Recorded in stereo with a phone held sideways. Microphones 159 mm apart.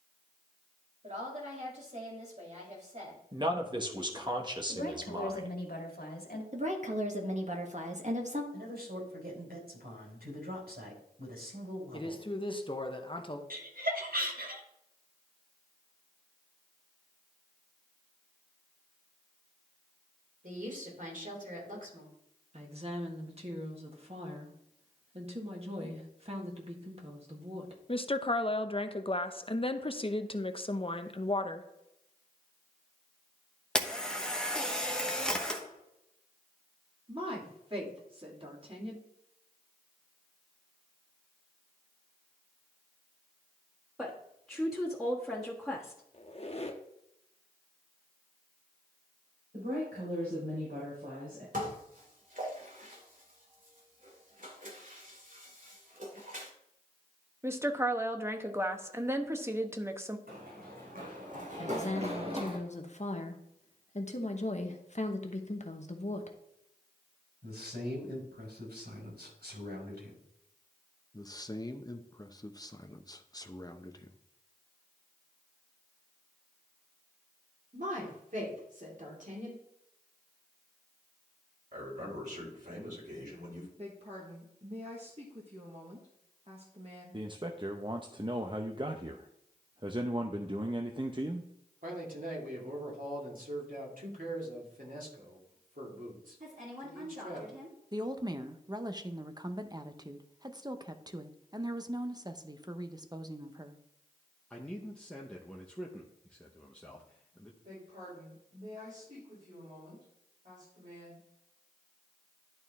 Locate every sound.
1.0 s a woman speaking: 45° right (ahead or behind), 2.5 m
3.3 s a man speaking: 30° right (ahead or behind), 1.2 m
4.7 s a woman speaking: 75° left (ahead or behind), 1.7 m
6.5 s a woman speaking: 50° right (ahead or behind), 1.4 m
8.5 s a man speaking: 85° right, 4 m
11.9 s a man speaking: 30° left (ahead or behind), 1.0 m
13.5 s laughter: 65° right (ahead or behind), 1.5 m
20.4 s a woman speaking: 60° right (ahead or behind), 3.5 m
22.5 s a woman speaking: 40° right (ahead or behind), 1.6 m
27.9 s a woman speaking: 35° left (ahead or behind), 0.6 m
33.8 s a camera shutter: 5° left (ahead or behind), 1.0 m
37.1 s a woman speaking: 35° right (ahead or behind), 2.5 m
44.0 s a woman speaking: centre (ahead or behind), 1.4 m
46.1 s a squeak: 40° left (ahead or behind), 0.9 m
49.5 s a woman speaking: 70° right (ahead or behind), 4 m
51.5 s dishes clattering: 55° right (ahead or behind), 1.9 m
57.4 s a woman speaking: 15° right (ahead or behind), 0.9 m
60.3 s running footsteps: 70° right (ahead or behind), 3.5 m; by 62.6 s 30° right (ahead or behind), 2 m
61.6 s a woman speaking: 45° left (ahead or behind), 1.0 m
67.4 s a man speaking: 85° right, 5 m
71.1 s a man speaking: 25° left (ahead or behind), 0.7 m
77.7 s a woman speaking: 55° right (ahead or behind), 2.5 m
81.7 s a man speaking: 55° right (ahead or behind), 4.5 m
83.8 s a woman speaking: 40° right (ahead or behind), 1.3 m
87.1 s a man speaking: 30° right (ahead or behind), 0.5 m
91.8 s a man speaking: 60° right (ahead or behind), 2.5 m
96.4 s a woman speaking: 50° right (ahead or behind), 1.9 m
97.9 s a woman speaking: 25° right (ahead or behind), 0.7 m
104.5 s a man speaking: 5° left (ahead or behind), 0.8 m
107.6 s a woman speaking: 55° right (ahead or behind), 5 m